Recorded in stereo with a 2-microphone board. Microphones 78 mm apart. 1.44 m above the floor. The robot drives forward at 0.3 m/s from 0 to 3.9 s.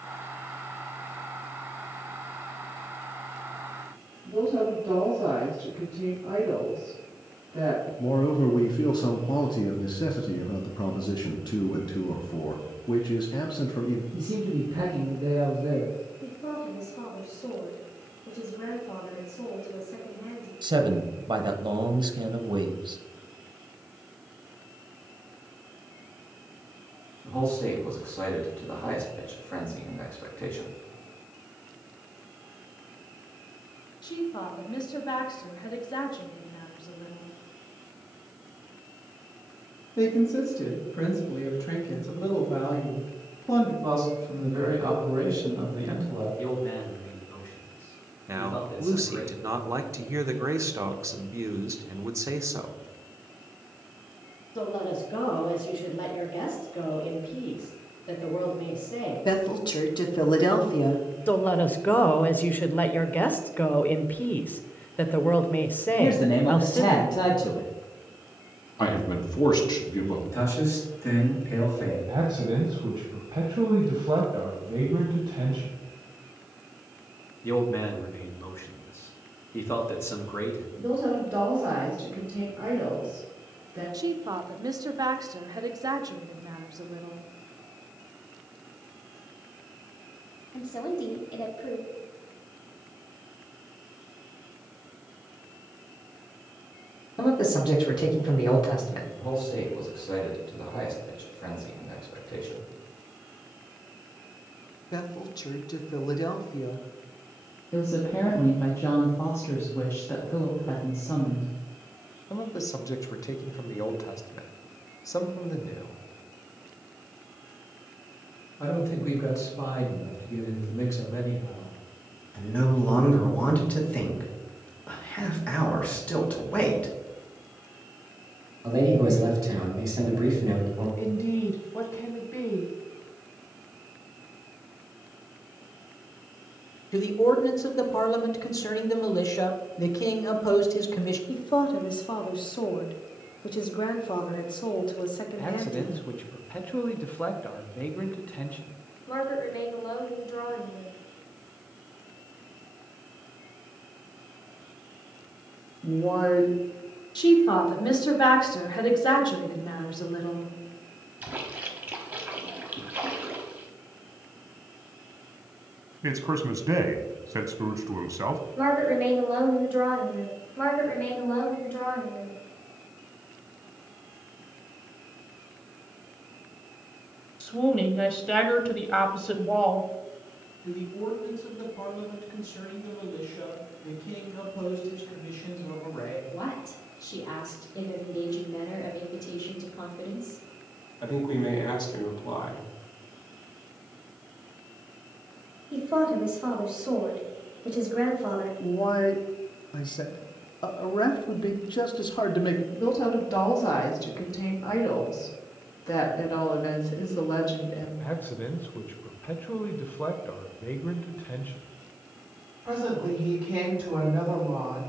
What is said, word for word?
Those have doll's eyes to contain idols that... Moreover, we feel some quality of necessity about the proposition two and two oh four, which is absent from either. He seemed to be packing the day I was there. He thought of his father's sword, which his grandfather had sold to a second-hand dealer. Seven, by that long scan of waves. The whole state was excited to the highest pitch of frenzy and expectation. She thought that Mister Baxter had exaggerated matters a little. They consisted principally of trinkets of little value, plundered from the very operation of the intellect. The old man remained motionless. Now, Lucy did not like to hear the Greystocks abused and would say so. So let us go as you should let your guests go in peace, that the world may say. Bethel Church of Philadelphia. So let us go as you should let your guests go in peace, that the world may say. Here's the name of the tag tied to it. I have been forced to give up. Touches thin, pale fade. Accidents which perpetually deflect our vagrant attention. The old man remained motionless. He felt that some great... Those have doll's eyes to contain idols. That she thought that Mister Baxter had exaggerated matters a little. And so indeed it had proved. Some of the subjects were taken from the Old Testament. The whole state was excited to the highest pitch of frenzy and expectation. Bethel Church of Philadelphia. It was apparently by John Foster's wish that Philip had been summoned. Some of the subjects were taken from the Old Testament, some from the New. I don't think we've got spine enough to get into the mix-up anyhow. I no longer wanted to think. A half hour still to wait. A lady who has left town may send a brief note or... Indeed, what can it be? To the ordinance of the Parliament concerning the militia, the king opposed his commission. He thought of his father's sword, which his grandfather had sold to a second-hand. Accidents which perpetually deflect our vagrant attention. Margaret remained alone in the drawing room. Why? She thought that Mister Baxter had exaggerated matters a little. It's Christmas Day, said Scrooge to himself. Margaret remained alone in the drawing room. Margaret remained alone in the drawing room. Swooning, I staggered to the opposite wall. To the ordinance of the Parliament concerning the militia, the king opposed his commissions of array. What? She asked in an engaging manner of invitation to confidence. I think we may ask in reply. He thought of his father's sword, which his grandfather... Why, I said, a, a raft would be just as hard to make, built out of doll's eyes to contain idols. That, at all events, is the legend and... Accidents which perpetually deflect our vagrant attention. Presently he came to another lodge.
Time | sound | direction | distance
4.2 | a woman speaking | 35° right (ahead or behind) | 3 m
8.0 | a man speaking | 65° left (ahead or behind) | 0.6 m
14.1 | a man speaking | 60° right (ahead or behind) | 1.8 m
16.2 | a woman speaking | 55° left (ahead or behind) | 1.8 m
20.6 | a man speaking | 75° right (ahead or behind) | 0.7 m
27.2 | a man speaking | 20° left (ahead or behind) | 2 m
34.0 | a woman speaking | 65° left (ahead or behind) | 1.0 m
40.0 | a woman speaking | 45° left (ahead or behind) | 1.5 m
43.8 | a man speaking | 45° right (ahead or behind) | 2.5 m
46.4 | a man speaking | 25° left (ahead or behind) | 1.8 m
48.3 | a man speaking | 40° right (ahead or behind) | 0.6 m
54.5 | a woman speaking | 75° left (ahead or behind) | 2 m
59.2 | a woman speaking | 75° left (ahead or behind) | 1.0 m
61.3 | a woman speaking | 25° left (ahead or behind) | 0.5 m
66.0 | a man speaking | 65° left (ahead or behind) | 0.7 m
68.8 | a man speaking | 60° left (ahead or behind) | 0.9 m
70.3 | a man speaking | 40° left (ahead or behind) | 2 m
72.1 | a man speaking | 60° right (ahead or behind) | 1.0 m
77.4 | a man speaking | 35° left (ahead or behind) | 1.0 m
80.8 | a woman speaking | 25° right (ahead or behind) | 1.7 m
83.9 | a woman speaking | 55° right (ahead or behind) | 0.5 m
90.5 | a woman speaking | 65° left (ahead or behind) | 0.8 m
97.2 | a man speaking | 70° left (ahead or behind) | 0.9 m
99.1 | a man speaking | 70° left (ahead or behind) | 3 m
104.9 | a woman speaking | 60° left (ahead or behind) | 0.7 m
107.7 | a woman speaking | 30° left (ahead or behind) | 1.0 m
112.3 | a man speaking | 45° left (ahead or behind) | 0.7 m
118.6 | a man speaking | 45° left (ahead or behind) | 1.9 m
122.3 | a man speaking | 20° left (ahead or behind) | 1.4 m
128.6 | a man speaking | 50° right (ahead or behind) | 2.5 m
131.0 | a woman speaking | 35° left (ahead or behind) | 0.8 m
136.9 | a man speaking | 45° left (ahead or behind) | 0.7 m
141.3 | a woman speaking | 80° left | 0.8 m
145.4 | a man speaking | 20° left (ahead or behind) | 0.6 m
149.1 | a woman speaking | 55° left (ahead or behind) | 0.9 m
155.8 | a man speaking | 10° left (ahead or behind) | 0.8 m
157.2 | a woman speaking | 65° left (ahead or behind) | 1.1 m
161.2 | a splash | 20° right (ahead or behind) | 1.0 m
166.0 | a man speaking | 45° right (ahead or behind) | 0.6 m
168.6 | a woman speaking | 25° right (ahead or behind) | 1.9 m
170.6 | a woman speaking | 20° left (ahead or behind) | 2 m
177.4 | a woman speaking | 15° left (ahead or behind) | 0.6 m
180.6 | a man speaking | 50° left (ahead or behind) | 2.5 m
186.3 | a woman speaking | 55° left (ahead or behind) | 2.5 m
191.0 | a man speaking | 65° left (ahead or behind) | 1.4 m
195.7 | a woman speaking | 15° right (ahead or behind) | 1.8 m
198.6 | a man speaking | 75° left (ahead or behind) | 0.6 m
202.7 | a woman speaking | 55° left (ahead or behind) | 1.3 m
208.0 | a man speaking | 25° left (ahead or behind) | 0.6 m
212.7 | a woman speaking | 25° right (ahead or behind) | 3 m